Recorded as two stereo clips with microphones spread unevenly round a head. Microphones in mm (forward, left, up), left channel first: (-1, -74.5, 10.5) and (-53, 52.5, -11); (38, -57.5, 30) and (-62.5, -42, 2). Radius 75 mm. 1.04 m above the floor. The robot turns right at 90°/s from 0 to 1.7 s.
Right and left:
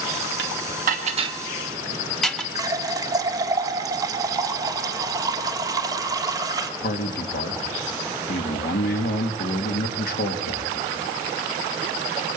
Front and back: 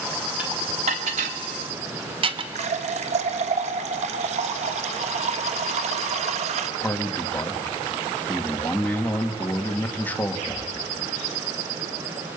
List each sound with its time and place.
0.4 s dishes clattering: 90° left, 1.5 m; by 2.5 s 155° right, 1.5 m
2.5 s a running tap: 175° left, 1.5 m
6.8 s a man speaking: 85° right, 2 m